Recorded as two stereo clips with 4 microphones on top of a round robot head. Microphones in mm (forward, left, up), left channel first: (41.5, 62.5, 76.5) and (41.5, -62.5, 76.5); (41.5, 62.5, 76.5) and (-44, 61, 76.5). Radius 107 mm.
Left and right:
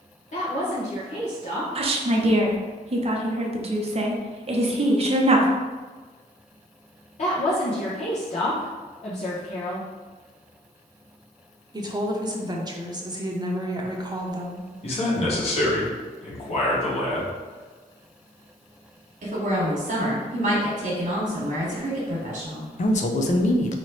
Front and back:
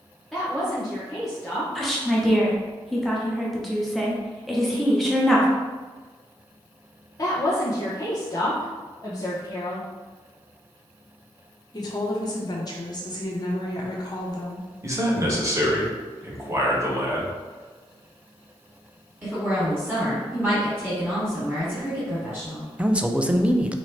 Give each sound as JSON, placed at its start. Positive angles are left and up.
{"t": 0.3, "sound": "a woman speaking", "azimuth_deg": 90, "distance_m": 1.1}
{"t": 1.8, "sound": "a woman speaking", "azimuth_deg": -90, "distance_m": 0.8}
{"t": 7.2, "sound": "a woman speaking", "azimuth_deg": 55, "distance_m": 0.8}
{"t": 11.7, "sound": "a woman speaking", "azimuth_deg": -35, "distance_m": 0.8}
{"t": 14.8, "sound": "a man speaking", "azimuth_deg": 130, "distance_m": 1.3}
{"t": 19.2, "sound": "a woman speaking", "azimuth_deg": -100, "distance_m": 1.2}
{"t": 22.8, "sound": "a man speaking", "azimuth_deg": 105, "distance_m": 0.5}